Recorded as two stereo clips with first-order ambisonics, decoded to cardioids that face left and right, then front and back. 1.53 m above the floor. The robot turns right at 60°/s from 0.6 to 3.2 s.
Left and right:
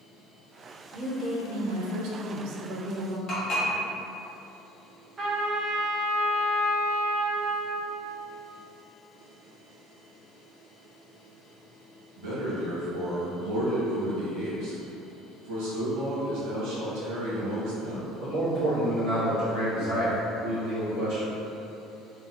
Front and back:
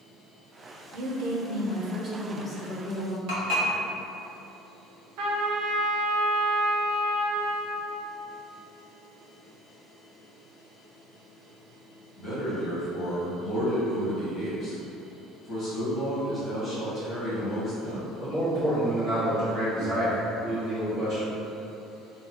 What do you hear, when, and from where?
0.9 s a woman speaking: straight behind, 0.7 m; by 3.2 s 40° right, 0.7 m
3.3 s dishes clattering: 150° left, 1.8 m
5.2 s a trumpet: 160° right, 0.8 m
12.2 s a man speaking: 70° right, 1.5 m
18.2 s a man speaking: 120° right, 1.9 m